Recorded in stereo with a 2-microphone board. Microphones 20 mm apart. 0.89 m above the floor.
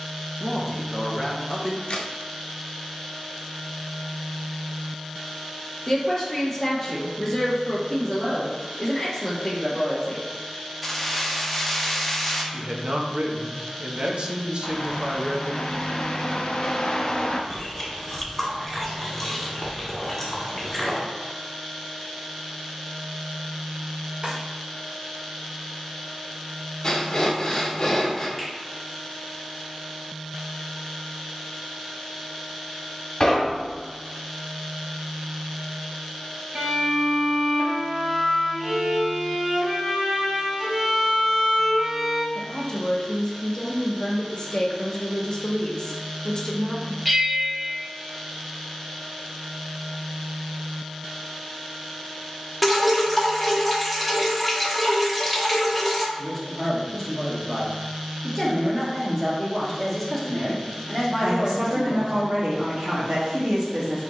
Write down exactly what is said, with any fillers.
Long teeth are wrapped up in... The equestrian statue, reserved for kings alone, is an excellent figure of royalty. He had not written, and that seemed to signify recognition. Which did not... Mister Arbiter, two out of five. The gentleman would not let himself be watched as is customary, and as my lord... I have suffered enough already on account of that hideous business.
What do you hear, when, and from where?
0.4 s a man speaking: 20° right (ahead or behind), 0.9 m
1.9 s a crack: 70° left (ahead or behind), 0.8 m
5.9 s a woman speaking: centre (ahead or behind), 1.1 m
10.8 s keys jangling: centre (ahead or behind), 1.0 m
12.5 s a man speaking: 55° right (ahead or behind), 0.7 m
14.6 s a bird: 45° left (ahead or behind), 0.6 m
17.5 s chewing: 5° left (ahead or behind), 1.5 m
24.2 s a drawer: 45° right (ahead or behind), 1.6 m
26.8 s breathing: 30° left (ahead or behind), 1.2 m
28.4 s a finger snap: 5° right (ahead or behind), 1.7 m
33.2 s knocking: 30° left (ahead or behind), 1.4 m
36.5 s a violin: 40° right (ahead or behind), 0.8 m
42.4 s a woman speaking: 35° left (ahead or behind), 1.1 m
47.0 s a bell: 10° right (ahead or behind), 1.5 m
52.6 s dripping: centre (ahead or behind), 0.7 m
56.2 s a man speaking: 5° right (ahead or behind), 1.5 m
61.2 s a woman speaking: 50° right (ahead or behind), 1.6 m